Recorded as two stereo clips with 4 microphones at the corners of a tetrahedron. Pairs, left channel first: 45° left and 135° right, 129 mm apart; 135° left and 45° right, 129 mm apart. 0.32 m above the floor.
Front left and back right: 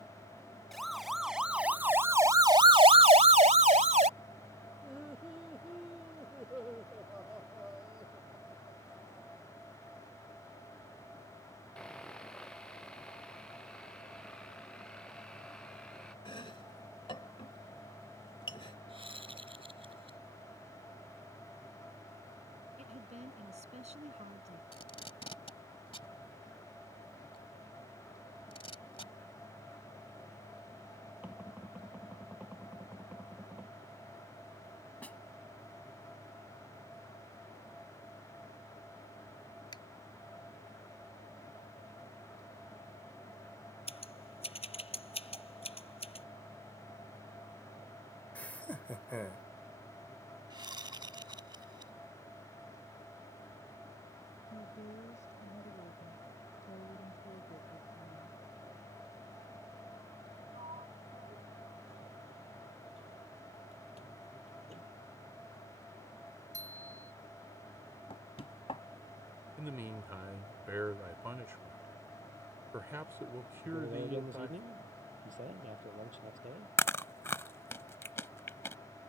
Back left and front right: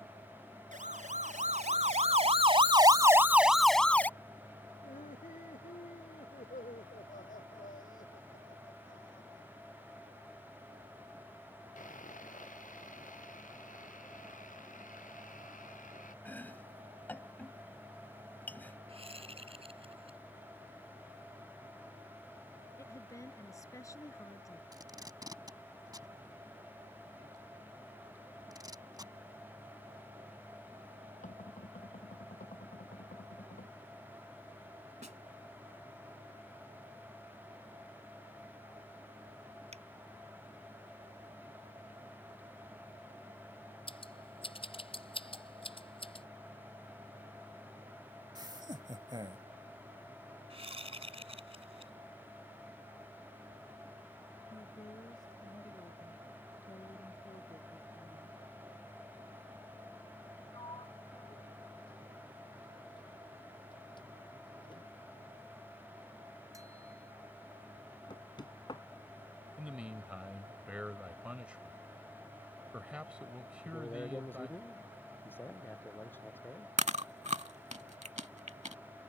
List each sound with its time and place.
0.7 s a siren: 40° right; by 4.1 s 150° right
4.8 s laughter: 145° left
11.8 s sawing: 130° left
16.2 s chopping: 65° left
18.9 s a whoosh: 85° right
22.8 s a woman speaking: 160° right
24.7 s tape being pulled: 10° left
31.2 s knocking: 150° left
35.0 s a snare drum: 30° right
39.7 s a finger snap: 10° right
43.9 s scissors: 90° left
48.4 s laughter: 25° right
50.5 s a whoosh: 80° right
54.5 s a woman speaking: 75° left
60.5 s a sliding door: 170° right
66.5 s a bicycle bell: 20° left
68.1 s knocking: 85° left
69.6 s a man speaking: 105° right
73.6 s a man speaking: 150° right
76.8 s chewing: 25° right